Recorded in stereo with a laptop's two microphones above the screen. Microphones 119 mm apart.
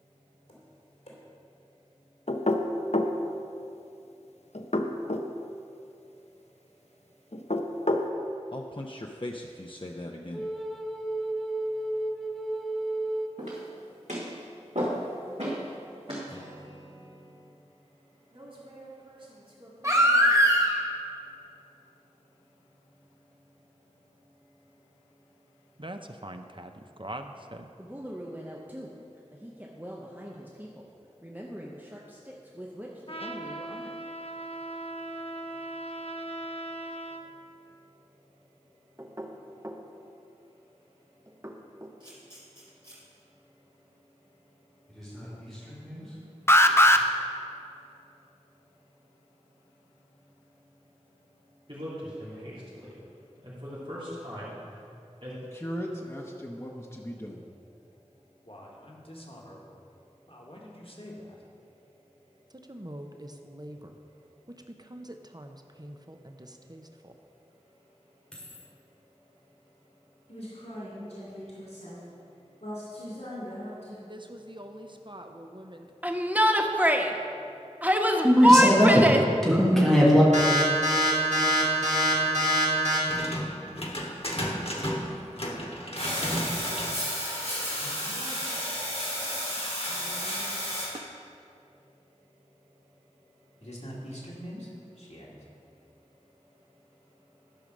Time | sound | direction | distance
0.5 | tapping | 85° left | 3 m
2.3 | knocking | 65° left (ahead or behind) | 0.6 m
8.5 | a man speaking | 45° left (ahead or behind) | 0.5 m
10.3 | a flute | centre (ahead or behind) | 0.5 m
13.4 | footsteps | 75° right (ahead or behind) | 3 m
16.3 | a guitar | 55° left (ahead or behind) | 1.4 m
18.3 | a woman speaking | 45° right (ahead or behind) | 2 m
19.8 | a baby crying | 25° right (ahead or behind) | 0.8 m
25.8 | a man speaking | 45° right (ahead or behind) | 0.5 m
27.8 | a woman speaking | 15° right (ahead or behind) | 0.6 m
33.1 | a trumpet | 55° left (ahead or behind) | 0.6 m
39.0 | knocking | 25° right (ahead or behind) | 0.6 m
42.0 | a camera shutter | 40° right (ahead or behind) | 3.5 m
44.9 | a man speaking | 5° left (ahead or behind) | 3.5 m
46.5 | an alarm | 20° left (ahead or behind) | 0.6 m
51.7 | a man speaking | 45° right (ahead or behind) | 3 m
55.4 | a man speaking | 25° left (ahead or behind) | 0.8 m
58.5 | a man speaking | 50° left (ahead or behind) | 1.5 m
62.5 | a woman speaking | 35° right (ahead or behind) | 0.6 m
68.3 | a dropped coin | 5° left (ahead or behind) | 1.8 m
70.3 | a woman speaking | 75° left (ahead or behind) | 2.5 m
74.1 | a woman speaking | 40° right (ahead or behind) | 0.7 m
76.0 | a shout | 10° right (ahead or behind) | 0.9 m
78.2 | a man speaking | centre (ahead or behind) | 1.4 m
80.3 | an alarm | 80° right | 2.5 m
83.1 | a rattle | 55° left (ahead or behind) | 1.0 m
86.0 | breathing | 65° left (ahead or behind) | 3.5 m
91.0 | a snare drum | 45° right (ahead or behind) | 0.5 m
93.6 | a man speaking | 65° left (ahead or behind) | 2 m